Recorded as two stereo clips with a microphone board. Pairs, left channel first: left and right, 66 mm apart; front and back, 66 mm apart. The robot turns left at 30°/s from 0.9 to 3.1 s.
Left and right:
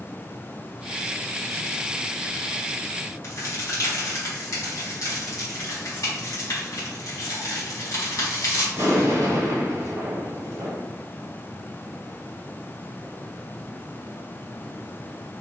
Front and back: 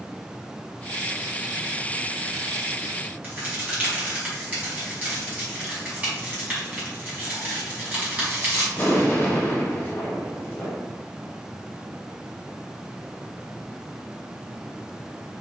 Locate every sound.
3.2 s a crack: 115° left, 1.3 m
8.8 s an explosion: 60° right, 1.0 m